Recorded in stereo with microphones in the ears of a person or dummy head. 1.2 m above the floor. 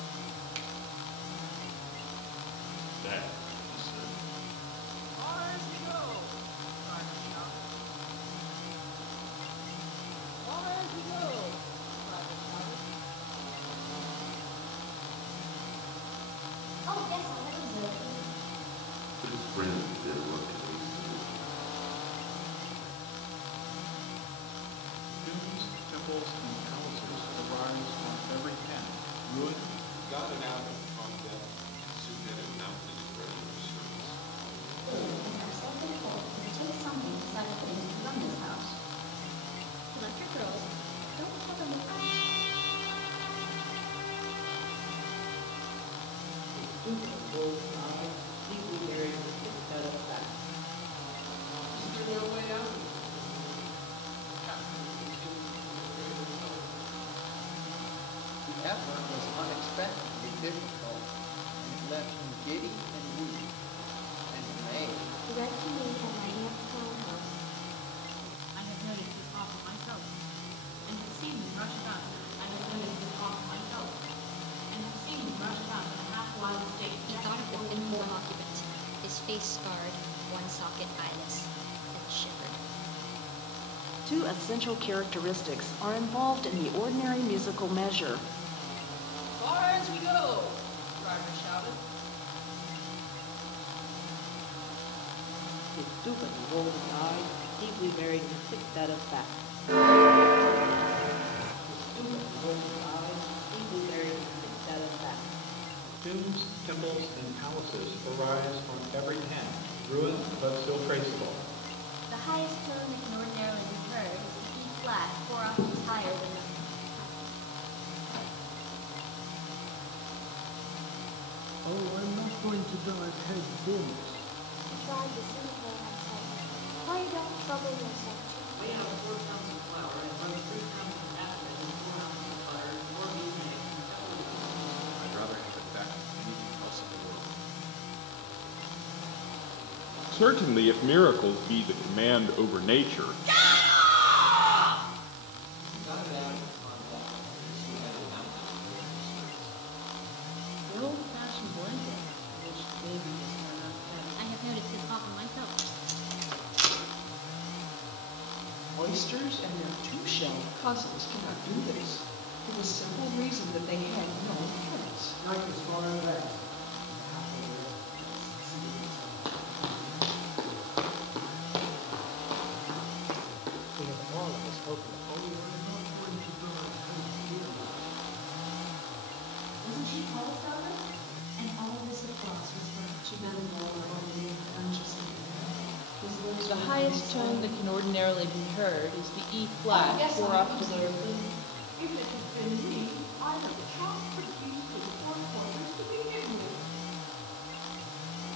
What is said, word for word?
That. On as we go. Sorry, stop. On as we go. Private Pilot. Oh yes, that was it. His friend did what he needs to do. Tombs, temples, and palaces arise on every hand. Ruin. God and Adam calmed down and submitted mountain and regular service. It's our sacred fault to take something inside of things to run this house. Electric girls, don't tell them what I'm The Duke of Gold Eye, deeply buried with his head of fat. Is there no way out of this? Captain continues to be afraid of telephone. The effort was unexpectedly difficult, and it left him giddy and weak, and amazed. Read to me at my aunt's townhouse. I have noticed this often myself, and have seen them rush about. I have noticed this often myself, and have seen them rush about in a half-wild state. He thought of the pinhole occupant, his face scarred, one-socket eyeless, and shivered. Two essential characteristics are involved in the ordinary musical measure. Far as we go, Driver shouted. His stupid golden eye, deeply buried with his head of fat. His stupid golden eye, deeply buried with his head of fat. Tombs, temples, and palaces arise on every hand, ruined but still traceable. The highest tone that can ordinarily be heard is the E flat, four octaves higher than the... Oh, I'm not going to dive head foremost. Try the Singapore accent. Why don't trouble yourself too? Weigh out four pounds of flour and run three pounds of acid with four ounces of butter, four beaten eggs, and a couple of teaspoons. I'd rather have it back than anything else in the world. Certainly, if miracles be the command over nature. Yeah! God and Adam calmed down and submitted mountain and regular service. The old-fashioned blanket, which baby was not enough heavy. I have noticed this often myself. Oysters and their two-shelled cousins cannot do this, for the simple reason that they had no heads. Night is far advanced. We have all of us hoping. Oh, I'm not going to dive head foremost. Wasn't she told about it? And all this applause was for her. She met a dollar only unconsciously. The highest tone that can ordinarily be heard is the E flat, oh, yes, four octaves. If it had been me, I'd have chopped for these two four quarters to begin with.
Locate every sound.
0.6 s a finger snap: 80° right, 1.4 m
3.0 s a man speaking: 45° left (ahead or behind), 2.5 m
5.2 s a woman speaking: 75° right (ahead or behind), 0.9 m
10.4 s a woman speaking: 25° left (ahead or behind), 0.7 m
16.9 s a woman speaking: 20° right (ahead or behind), 6.5 m
19.2 s a man speaking: 55° right (ahead or behind), 2 m
25.2 s a man speaking: 65° left (ahead or behind), 1.5 m
29.9 s a man speaking: centre (ahead or behind), 2.5 m
34.9 s a woman speaking: 75° right (ahead or behind), 4 m
40.0 s a woman speaking: 60° right (ahead or behind), 1.3 m
41.9 s a trumpet: 40° left (ahead or behind), 2.0 m
46.5 s a man speaking: 35° right (ahead or behind), 1.8 m
51.7 s a woman speaking: 5° right (ahead or behind), 7 m
58.5 s a woman speaking: 15° left (ahead or behind), 1.5 m
65.3 s a woman speaking: 25° left (ahead or behind), 1.7 m
68.5 s a woman speaking: 60° right (ahead or behind), 0.7 m
72.4 s a woman speaking: 15° right (ahead or behind), 5 m
77.1 s a woman speaking: 50° right (ahead or behind), 0.9 m
84.1 s a woman speaking: 10° left (ahead or behind), 0.8 m
89.4 s a woman speaking: 50° left (ahead or behind), 2 m
95.8 s a man speaking: 45° left (ahead or behind), 0.9 m
99.7 s a bell: 50° right (ahead or behind), 0.7 m
101.7 s a man speaking: 15° left (ahead or behind), 3 m
106.0 s a man speaking: 35° right (ahead or behind), 1.8 m
112.1 s a woman speaking: 55° right (ahead or behind), 0.7 m
115.4 s a crack: 70° left (ahead or behind), 1.9 m
121.7 s a man speaking: 55° right (ahead or behind), 0.7 m
124.7 s a woman speaking: 15° left (ahead or behind), 1.0 m
128.5 s a man speaking: 55° right (ahead or behind), 3.5 m
135.0 s a man speaking: 75° right (ahead or behind), 1.4 m
140.1 s a man speaking: 75° left (ahead or behind), 0.6 m
143.2 s a shout: 60° right (ahead or behind), 2.5 m
145.7 s a man speaking: 30° right (ahead or behind), 7 m
150.7 s a woman speaking: 25° right (ahead or behind), 1.0 m
154.2 s a woman speaking: 55° right (ahead or behind), 0.5 m
155.6 s tape being pulled: 80° right, 2.0 m
158.8 s a woman speaking: 50° left (ahead or behind), 2 m
165.2 s a man speaking: 75° right (ahead or behind), 2 m
169.2 s running footsteps: 10° right (ahead or behind), 3 m; by 173.6 s 55° right (ahead or behind), 3 m
173.8 s a man speaking: 5° left (ahead or behind), 1.1 m
175.1 s a man speaking: 85° right, 1.2 m
179.6 s a woman speaking: 20° right (ahead or behind), 7.5 m
183.0 s a woman speaking: 35° right (ahead or behind), 3 m
186.5 s a woman speaking: 25° left (ahead or behind), 0.9 m
189.7 s a woman speaking: 45° right (ahead or behind), 5 m
191.8 s a woman speaking: 70° right (ahead or behind), 1.1 m